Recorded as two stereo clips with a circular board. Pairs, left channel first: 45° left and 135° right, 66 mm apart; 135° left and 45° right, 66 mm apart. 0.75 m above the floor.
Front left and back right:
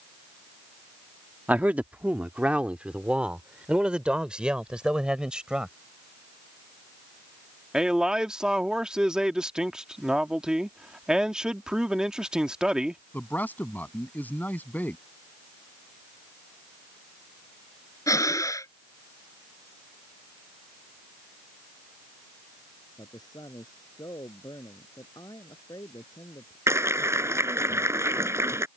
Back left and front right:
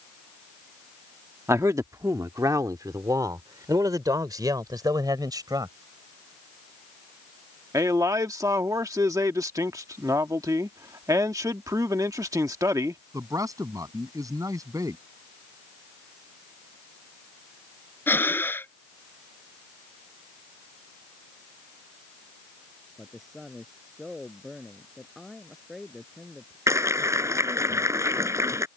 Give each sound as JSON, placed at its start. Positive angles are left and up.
{"t": 1.5, "sound": "a man speaking", "azimuth_deg": -75}
{"t": 7.7, "sound": "a man speaking", "azimuth_deg": -60}
{"t": 13.1, "sound": "a man speaking", "azimuth_deg": -15}
{"t": 18.1, "sound": "breathing", "azimuth_deg": 75}
{"t": 23.0, "sound": "a man speaking", "azimuth_deg": 45}
{"t": 26.7, "sound": "a clap", "azimuth_deg": -90}